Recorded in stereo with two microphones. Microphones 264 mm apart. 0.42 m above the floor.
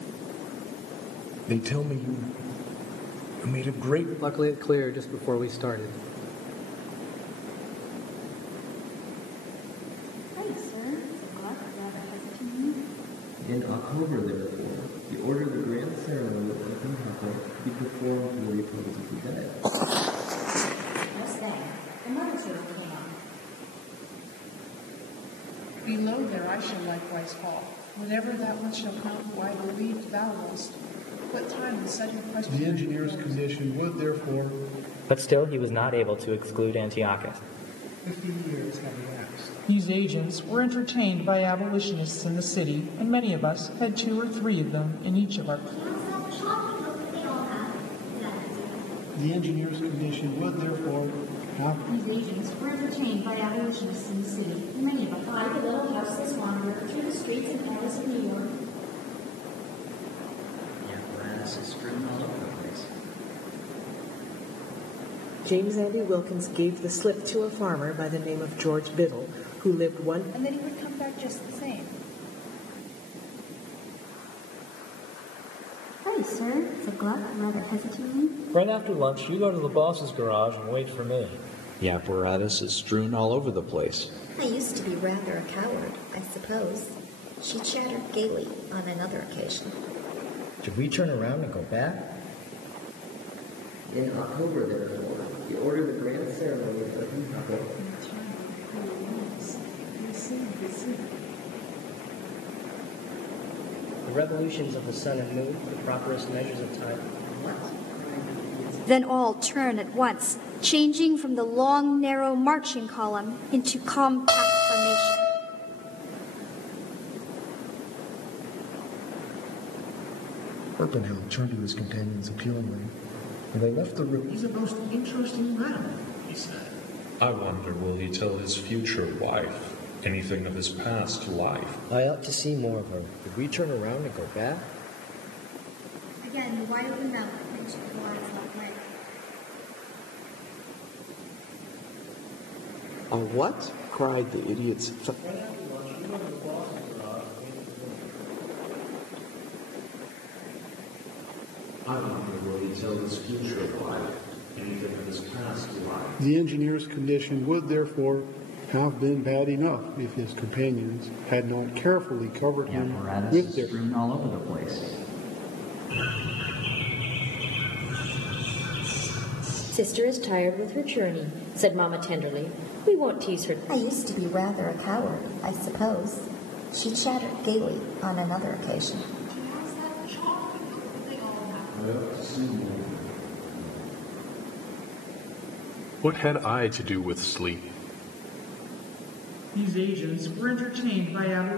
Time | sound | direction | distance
1.5 | a man speaking | 5° right (ahead or behind) | 1.5 m
4.2 | a man speaking | 15° left (ahead or behind) | 0.7 m
10.4 | a woman speaking | 20° left (ahead or behind) | 4 m
13.4 | a man speaking | 45° right (ahead or behind) | 2.5 m
19.6 | footsteps | 15° right (ahead or behind) | 0.7 m
21.1 | a woman speaking | 15° right (ahead or behind) | 8 m
25.9 | a woman speaking | 40° left (ahead or behind) | 3 m
32.5 | a man speaking | 40° right (ahead or behind) | 2 m
35.1 | a man speaking | 30° left (ahead or behind) | 1.1 m
38.0 | a man speaking | 40° right (ahead or behind) | 2.5 m
39.7 | a woman speaking | 20° left (ahead or behind) | 1.8 m
45.7 | a woman speaking | 55° right (ahead or behind) | 6.5 m
49.2 | a man speaking | 30° left (ahead or behind) | 2.5 m
51.9 | a woman speaking | 10° right (ahead or behind) | 4.5 m
55.3 | a woman speaking | 20° right (ahead or behind) | 9 m
60.8 | a man speaking | 50° left (ahead or behind) | 5 m
65.5 | a woman speaking | 10° right (ahead or behind) | 1.1 m
70.3 | a woman speaking | 35° left (ahead or behind) | 2.0 m
76.0 | a woman speaking | 15° left (ahead or behind) | 3.5 m
78.5 | a man speaking | 25° right (ahead or behind) | 1.3 m
81.8 | a man speaking | 25° right (ahead or behind) | 0.8 m
84.4 | a woman speaking | 50° right (ahead or behind) | 1.8 m
90.6 | a man speaking | 55° left (ahead or behind) | 1.4 m
93.9 | a man speaking | 50° right (ahead or behind) | 6.5 m
97.8 | a woman speaking | 50° left (ahead or behind) | 4.5 m
104.1 | a man speaking | 35° left (ahead or behind) | 1.4 m
107.2 | a woman speaking | 40° left (ahead or behind) | 5.5 m
108.9 | a woman speaking | centre (ahead or behind) | 0.8 m
114.3 | an alarm | 15° right (ahead or behind) | 2.5 m
120.8 | a man speaking | 60° left (ahead or behind) | 1.6 m
124.3 | a man speaking | 80° left | 5.5 m
127.2 | a man speaking | 40° right (ahead or behind) | 2 m
131.9 | a man speaking | 35° right (ahead or behind) | 1.2 m
133.2 | a man speaking | 35° left (ahead or behind) | 0.9 m
136.2 | a woman speaking | 40° right (ahead or behind) | 3 m
143.1 | a woman speaking | 20° left (ahead or behind) | 1.2 m
145.2 | a man speaking | 35° right (ahead or behind) | 8 m
151.8 | a man speaking | 75° right (ahead or behind) | 10 m
156.2 | a man speaking | 35° right (ahead or behind) | 0.9 m
162.7 | a man speaking | 5° right (ahead or behind) | 2.5 m
165.9 | a bird | 65° left (ahead or behind) | 7 m
169.7 | a woman speaking | 30° right (ahead or behind) | 1.4 m
173.7 | a woman speaking | 15° left (ahead or behind) | 2.0 m
179.3 | a woman speaking | 65° right (ahead or behind) | 3.5 m
181.7 | a man speaking | 80° right | 7.5 m
186.0 | a man speaking | 5° left (ahead or behind) | 0.9 m
189.6 | a woman speaking | 60° right (ahead or behind) | 5.5 m